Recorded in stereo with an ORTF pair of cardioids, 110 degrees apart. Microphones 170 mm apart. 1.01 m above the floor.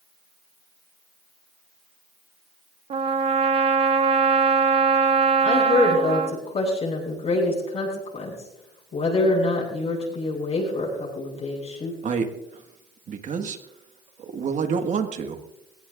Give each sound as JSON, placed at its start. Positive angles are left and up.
{"t": 2.9, "sound": "a trumpet", "azimuth_deg": -35, "distance_m": 1.0}
{"t": 5.4, "sound": "a woman speaking", "azimuth_deg": 40, "distance_m": 9.0}
{"t": 12.0, "sound": "a man speaking", "azimuth_deg": -50, "distance_m": 1.7}